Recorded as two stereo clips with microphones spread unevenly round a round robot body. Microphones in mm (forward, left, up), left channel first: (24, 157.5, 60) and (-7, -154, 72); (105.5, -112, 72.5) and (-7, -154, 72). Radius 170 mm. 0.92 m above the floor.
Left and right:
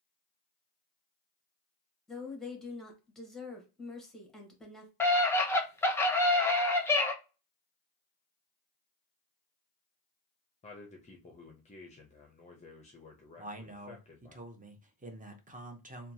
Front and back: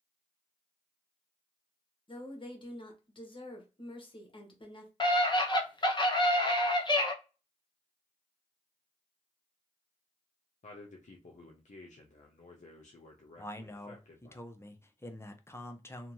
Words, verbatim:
though they do not deserve mercy and benevolence. Neither the people who engage in them, nor those who are directly I know, affected by he told me in that calm tone.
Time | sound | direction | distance
2.1 | a woman speaking | straight ahead | 1.1 m
5.0 | a scream | 10° left | 0.9 m
10.6 | a man speaking | 15° left | 0.6 m
13.4 | a man speaking | 40° right | 0.7 m